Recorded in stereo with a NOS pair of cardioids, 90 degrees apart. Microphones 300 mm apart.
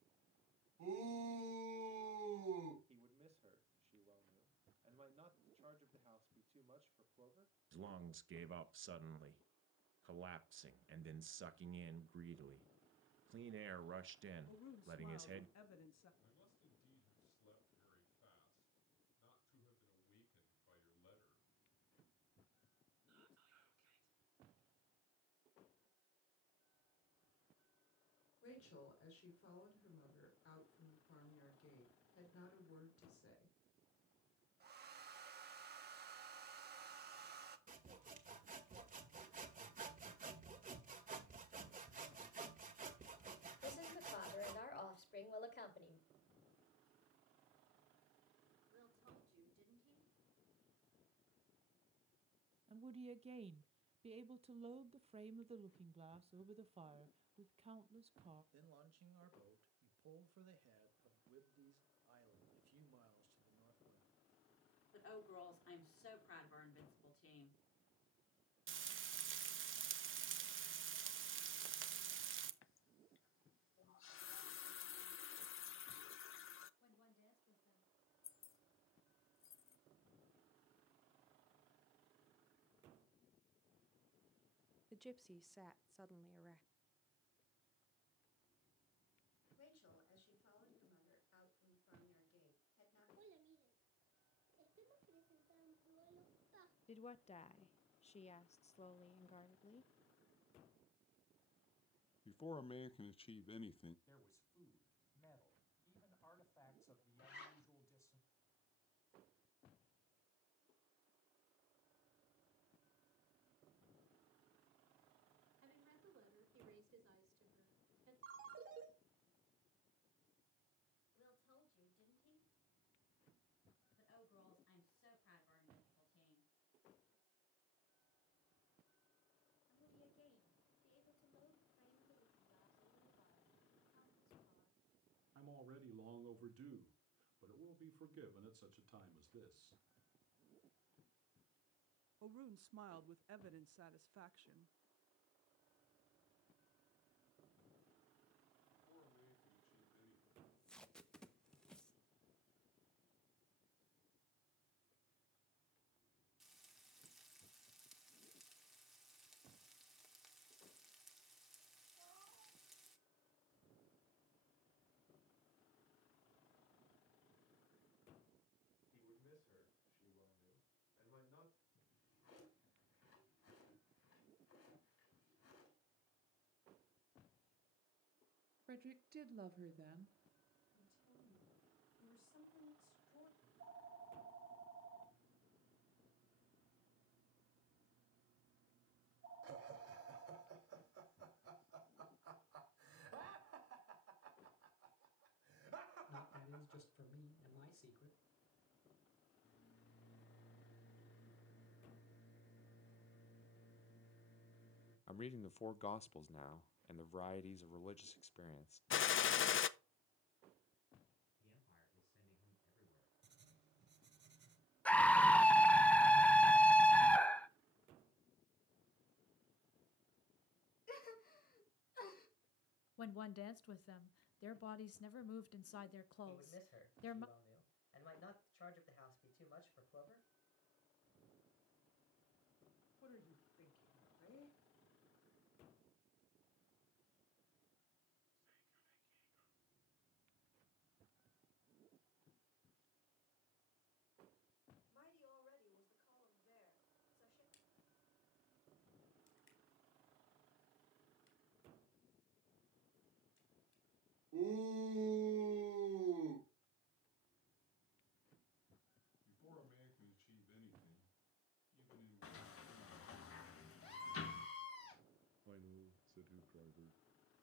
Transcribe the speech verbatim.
Ooh. He would miss her, she well knew, and might not the charge of the house be too much for Clover? His lungs gave up suddenly, collapsing and then sucking in greedily. Clean air rushed in, letting his head... I must indeed have slept very fast, not to have been awakened by your letter. Rachel, as she followed her mother out from the farmyard gate, had not a word to say. And our offspring will accompany. Will told you, didn't he? And would he again be able to load the frame of the looking glass over the fire with countless carp? Then launching our boat, we pulled for the head of Whidbey's Island, a few miles to the northwest. But oh, girls, I'm so proud of our invincible team. The gypsy sat suddenly erect. Rachel, as she followed her mother out from the farmyard gate, had not... Did what die? She asked slowly and guardedly. Before a man can achieve anything... There was food, metal, even artifacts of the unusual dis... He raised his eyes to her. And Will told you, didn't he? But oh, girls, I'm so proud of our invincible team. And will he again be able to load the frame of the looking glass over the fire? Countless cars. I'm already long overdue, but it will be forgiven at such a time as this. Orun smiled with evident satisfaction. Miss her, she well knew, and might not... Frederick did love her then. I tell you, there was something extraordinary. That is just for me and my secret. I'm reading the four Gospels now, and the varieties of religious experience. The Empire is sending him everywhere. When one danced with them, their bodies never moved inside their clothes. He would miss her, their she mo- well knew. And might not the charge of the house be too much for Clover? What are you thinking, Ray? Mighty already was the column there. So she... Ooh! Before a man can achieve anything, even in... Final, said his driver.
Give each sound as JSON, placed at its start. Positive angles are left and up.
{"t": 0.8, "sound": "a shout", "azimuth_deg": -70, "distance_m": 4.5}
{"t": 2.9, "sound": "a man speaking", "azimuth_deg": -20, "distance_m": 1.9}
{"t": 7.7, "sound": "a man speaking", "azimuth_deg": -45, "distance_m": 1.0}
{"t": 14.5, "sound": "a woman speaking", "azimuth_deg": 65, "distance_m": 1.6}
{"t": 16.2, "sound": "a man speaking", "azimuth_deg": 60, "distance_m": 6.0}
{"t": 23.1, "sound": "whispering", "azimuth_deg": -70, "distance_m": 5.0}
{"t": 28.4, "sound": "a woman speaking", "azimuth_deg": 55, "distance_m": 4.5}
{"t": 34.6, "sound": "a hair dryer", "azimuth_deg": -35, "distance_m": 1.2}
{"t": 37.7, "sound": "sawing", "azimuth_deg": -30, "distance_m": 2.0}
{"t": 43.6, "sound": "a woman speaking", "azimuth_deg": 35, "distance_m": 3.5}
{"t": 48.7, "sound": "a woman speaking", "azimuth_deg": -60, "distance_m": 3.5}
{"t": 52.7, "sound": "a woman speaking", "azimuth_deg": -20, "distance_m": 0.9}
{"t": 58.5, "sound": "a man speaking", "azimuth_deg": -65, "distance_m": 1.4}
{"t": 64.9, "sound": "a woman speaking", "azimuth_deg": 50, "distance_m": 3.0}
{"t": 68.7, "sound": "frying", "azimuth_deg": -45, "distance_m": 1.0}
{"t": 72.6, "sound": "a running tap", "azimuth_deg": 50, "distance_m": 0.6}
{"t": 76.8, "sound": "a woman speaking", "azimuth_deg": 70, "distance_m": 4.5}
{"t": 78.2, "sound": "keys jangling", "azimuth_deg": 50, "distance_m": 0.5}
{"t": 84.9, "sound": "a woman speaking", "azimuth_deg": 0, "distance_m": 0.6}
{"t": 89.6, "sound": "a woman speaking", "azimuth_deg": 60, "distance_m": 5.0}
{"t": 93.2, "sound": "a child speaking", "azimuth_deg": -45, "distance_m": 3.0}
{"t": 96.9, "sound": "a woman speaking", "azimuth_deg": 25, "distance_m": 0.5}
{"t": 102.2, "sound": "a man speaking", "azimuth_deg": 20, "distance_m": 0.7}
{"t": 104.1, "sound": "a man speaking", "azimuth_deg": 15, "distance_m": 2.5}
{"t": 107.2, "sound": "a zipper", "azimuth_deg": 55, "distance_m": 4.0}
{"t": 115.6, "sound": "a woman speaking", "azimuth_deg": -50, "distance_m": 3.0}
{"t": 118.2, "sound": "a ringtone", "azimuth_deg": -50, "distance_m": 2.0}
{"t": 121.2, "sound": "a woman speaking", "azimuth_deg": 60, "distance_m": 6.0}
{"t": 124.0, "sound": "a woman speaking", "azimuth_deg": 50, "distance_m": 5.0}
{"t": 129.7, "sound": "a woman speaking", "azimuth_deg": 50, "distance_m": 3.0}
{"t": 135.3, "sound": "a man speaking", "azimuth_deg": -55, "distance_m": 2.0}
{"t": 142.2, "sound": "a woman speaking", "azimuth_deg": -60, "distance_m": 0.7}
{"t": 148.7, "sound": "a man speaking", "azimuth_deg": 65, "distance_m": 6.5}
{"t": 150.4, "sound": "tape being pulled", "azimuth_deg": 5, "distance_m": 0.9}
{"t": 156.4, "sound": "frying", "azimuth_deg": 0, "distance_m": 1.6}
{"t": 162.0, "sound": "a cat meowing", "azimuth_deg": -55, "distance_m": 2.5}
{"t": 168.9, "sound": "a man speaking", "azimuth_deg": 60, "distance_m": 5.0}
{"t": 171.8, "sound": "a drawer", "azimuth_deg": 60, "distance_m": 6.0}
{"t": 178.7, "sound": "a woman speaking", "azimuth_deg": -35, "distance_m": 1.4}
{"t": 180.7, "sound": "a woman speaking", "azimuth_deg": 65, "distance_m": 6.5}
{"t": 183.4, "sound": "a phone ringing", "azimuth_deg": -55, "distance_m": 2.0}
{"t": 189.4, "sound": "laughter", "azimuth_deg": -55, "distance_m": 3.0}
{"t": 196.1, "sound": "a man speaking", "azimuth_deg": 50, "distance_m": 4.0}
{"t": 199.4, "sound": "a microwave", "azimuth_deg": 40, "distance_m": 1.7}
{"t": 205.1, "sound": "a man speaking", "azimuth_deg": 25, "distance_m": 0.6}
{"t": 208.9, "sound": "a gunshot", "azimuth_deg": 45, "distance_m": 0.5}
{"t": 211.4, "sound": "a man speaking", "azimuth_deg": 40, "distance_m": 4.0}
{"t": 213.2, "sound": "writing", "azimuth_deg": -40, "distance_m": 1.6}
{"t": 214.8, "sound": "a scream", "azimuth_deg": 5, "distance_m": 0.8}
{"t": 220.9, "sound": "a gasp", "azimuth_deg": 30, "distance_m": 1.6}
{"t": 223.0, "sound": "a woman speaking", "azimuth_deg": 60, "distance_m": 0.9}
{"t": 226.3, "sound": "a man speaking", "azimuth_deg": 55, "distance_m": 5.0}
{"t": 233.0, "sound": "a woman speaking", "azimuth_deg": 60, "distance_m": 3.0}
{"t": 238.4, "sound": "whispering", "azimuth_deg": -65, "distance_m": 3.5}
{"t": 244.9, "sound": "a woman speaking", "azimuth_deg": 60, "distance_m": 4.5}
{"t": 247.5, "sound": "a crack", "azimuth_deg": 45, "distance_m": 4.0}
{"t": 254.3, "sound": "a shout", "azimuth_deg": -65, "distance_m": 3.5}
{"t": 259.2, "sound": "a man speaking", "azimuth_deg": 70, "distance_m": 4.5}
{"t": 262.2, "sound": "a sliding door", "azimuth_deg": 50, "distance_m": 1.3}
{"t": 263.8, "sound": "a scream", "azimuth_deg": 40, "distance_m": 3.0}
{"t": 265.4, "sound": "a man speaking", "azimuth_deg": -45, "distance_m": 0.8}